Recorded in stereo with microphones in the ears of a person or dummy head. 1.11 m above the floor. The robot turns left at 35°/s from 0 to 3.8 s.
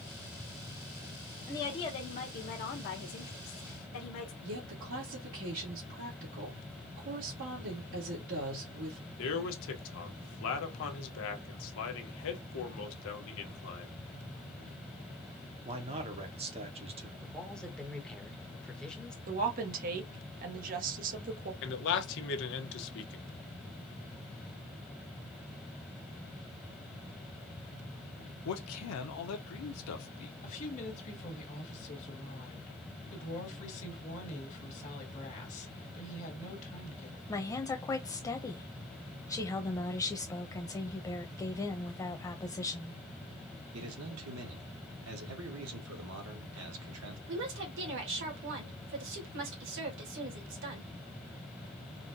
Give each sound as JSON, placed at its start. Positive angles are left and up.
{"t": 1.5, "sound": "a woman speaking", "azimuth_deg": 165, "distance_m": 0.8}
{"t": 4.4, "sound": "a woman speaking", "side_deg": -65, "distance_m": 1.6}
{"t": 9.2, "sound": "a man speaking", "side_deg": 70, "distance_m": 1.0}
{"t": 15.7, "sound": "a man speaking", "side_deg": -35, "distance_m": 0.7}
{"t": 17.2, "sound": "a man speaking", "side_deg": 5, "distance_m": 1.0}
{"t": 19.3, "sound": "a woman speaking", "side_deg": -45, "distance_m": 0.8}
{"t": 21.6, "sound": "a man speaking", "side_deg": 60, "distance_m": 0.9}
{"t": 28.4, "sound": "a man speaking", "side_deg": 75, "distance_m": 0.6}
{"t": 30.4, "sound": "a woman speaking", "side_deg": 40, "distance_m": 1.7}
{"t": 37.3, "sound": "a woman speaking", "side_deg": 15, "distance_m": 0.6}
{"t": 43.7, "sound": "a man speaking", "side_deg": -80, "distance_m": 1.1}
{"t": 47.3, "sound": "a woman speaking", "side_deg": -65, "distance_m": 1.3}